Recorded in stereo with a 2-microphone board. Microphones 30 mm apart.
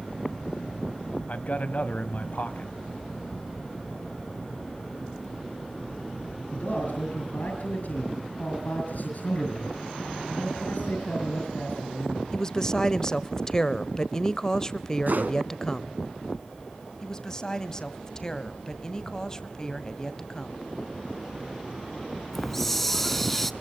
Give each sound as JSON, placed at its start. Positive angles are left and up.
{"t": 1.3, "sound": "a man speaking", "side_deg": 50, "distance_m": 1.8}
{"t": 6.5, "sound": "a man speaking", "side_deg": 60, "distance_m": 6.5}
{"t": 12.3, "sound": "a woman speaking", "side_deg": 20, "distance_m": 0.9}
{"t": 15.1, "sound": "a whoosh", "side_deg": -65, "distance_m": 2.5}
{"t": 17.0, "sound": "a woman speaking", "side_deg": 20, "distance_m": 1.7}
{"t": 22.3, "sound": "a hiss", "side_deg": 10, "distance_m": 0.9}